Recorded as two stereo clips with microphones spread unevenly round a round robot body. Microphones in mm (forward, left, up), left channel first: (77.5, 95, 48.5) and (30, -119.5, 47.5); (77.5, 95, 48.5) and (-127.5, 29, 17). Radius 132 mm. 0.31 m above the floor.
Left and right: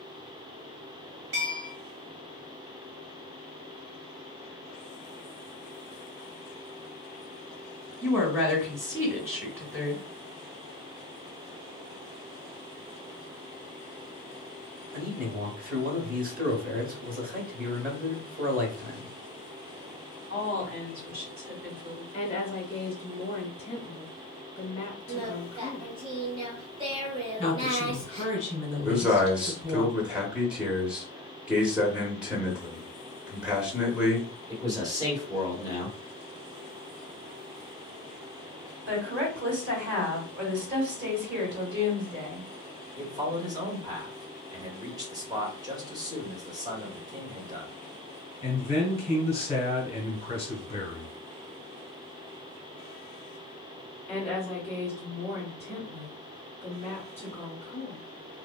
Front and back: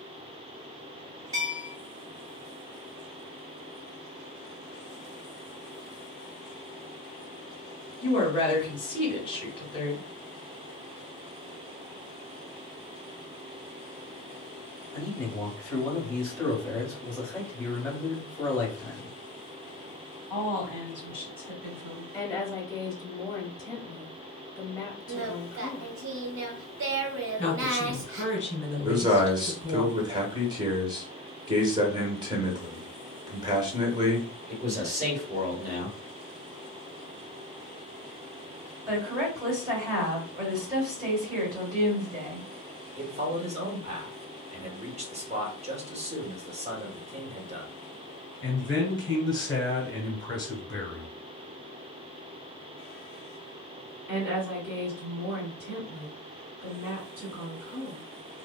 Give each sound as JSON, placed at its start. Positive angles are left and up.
{"t": 1.3, "sound": "a bell", "azimuth_deg": -100, "distance_m": 1.6}
{"t": 8.0, "sound": "a woman speaking", "azimuth_deg": -40, "distance_m": 1.3}
{"t": 14.9, "sound": "a man speaking", "azimuth_deg": -70, "distance_m": 1.1}
{"t": 20.3, "sound": "a woman speaking", "azimuth_deg": -100, "distance_m": 1.8}
{"t": 22.1, "sound": "a woman speaking", "azimuth_deg": 85, "distance_m": 0.9}
{"t": 25.1, "sound": "singing", "azimuth_deg": -170, "distance_m": 0.7}
{"t": 27.4, "sound": "a woman speaking", "azimuth_deg": 60, "distance_m": 1.3}
{"t": 28.8, "sound": "a man speaking", "azimuth_deg": 175, "distance_m": 0.9}
{"t": 34.5, "sound": "a man speaking", "azimuth_deg": -170, "distance_m": 1.3}
{"t": 38.9, "sound": "a woman speaking", "azimuth_deg": -105, "distance_m": 1.6}
{"t": 43.0, "sound": "a man speaking", "azimuth_deg": -165, "distance_m": 1.0}
{"t": 48.4, "sound": "a man speaking", "azimuth_deg": 85, "distance_m": 1.2}
{"t": 54.1, "sound": "a woman speaking", "azimuth_deg": 145, "distance_m": 1.4}